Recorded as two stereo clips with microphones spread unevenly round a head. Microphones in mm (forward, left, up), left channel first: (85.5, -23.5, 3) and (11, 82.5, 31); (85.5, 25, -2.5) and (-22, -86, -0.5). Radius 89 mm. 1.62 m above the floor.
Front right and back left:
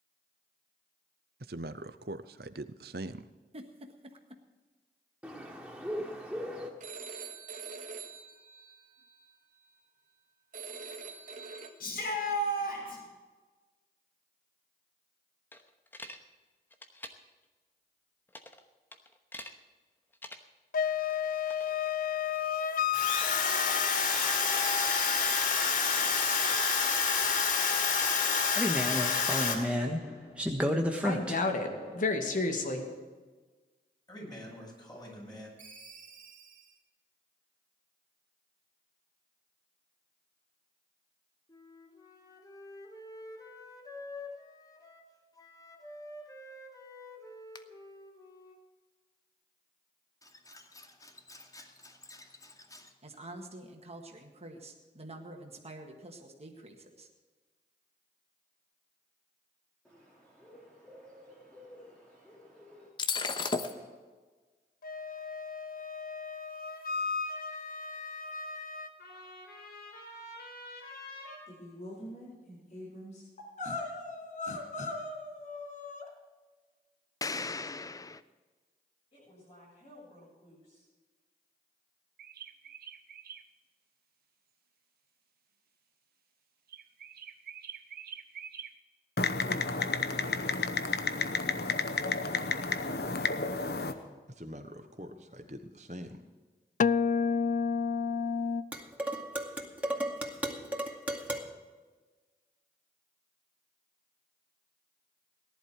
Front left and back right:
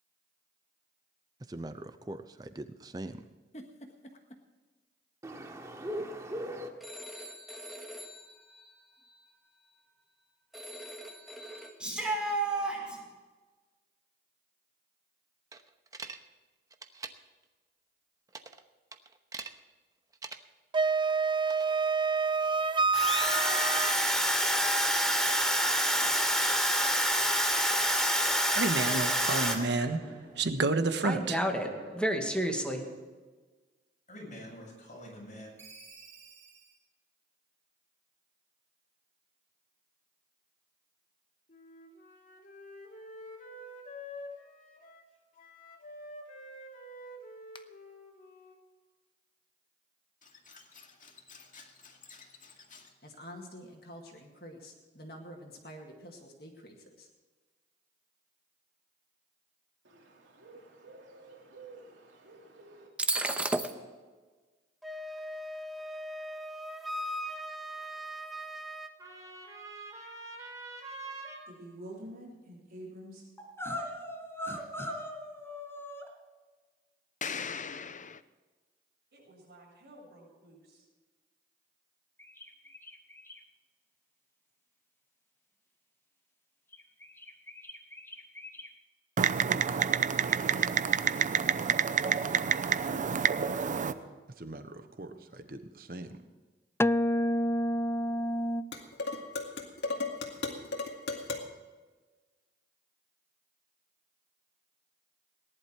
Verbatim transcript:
As a matter of course, I did the same. Every man wants to own a man should go to the front. I doubt it. Very seriously. Every man worth calling a man. As honesty and culture increase, the number of inspired epistles decreases. The bewilderment in Abram's it was like hell broke loose. As a matter of course, I did the same.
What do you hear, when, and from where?
1.4 s a man speaking: 155° left, 0.7 m
3.5 s a giggle: 95° left, 1.3 m
5.2 s a bird: 175° left, 1.3 m
6.8 s a phone ringing: 135° left, 1.4 m
11.8 s a shout: 50° right, 6 m
15.5 s a dropped coin: 145° right, 0.9 m
20.7 s a flute: 70° right, 0.6 m
22.9 s a drill: 40° right, 2.5 m
28.6 s a man speaking: 155° right, 1.3 m
31.0 s a woman speaking: 40° right, 2.5 m
34.1 s a man speaking: 5° left, 7.5 m
35.6 s a ringtone: 175° left, 4 m
41.5 s a flute: 10° left, 2.5 m
47.5 s a finger snap: straight ahead, 0.9 m
50.2 s a squeak: 15° left, 2 m
53.0 s a woman speaking: 85° left, 2 m
59.9 s a bird: 145° right, 3.5 m
63.0 s breaking glass: 70° right, 0.8 m
64.8 s a flute: 45° right, 1.5 m
69.0 s a trumpet: 65° right, 4.5 m
71.5 s a woman speaking: 105° right, 4.5 m
73.4 s crying: 30° right, 3 m
77.2 s an explosion: 15° left, 0.7 m
79.1 s a woman speaking: 115° right, 7.5 m
82.2 s a bird: 125° left, 0.8 m
89.2 s typing on a keyboard: 95° right, 0.7 m
94.3 s a man speaking: straight behind, 1.2 m
96.8 s a guitar: 30° right, 0.6 m
98.7 s dishes clattering: 50° left, 2 m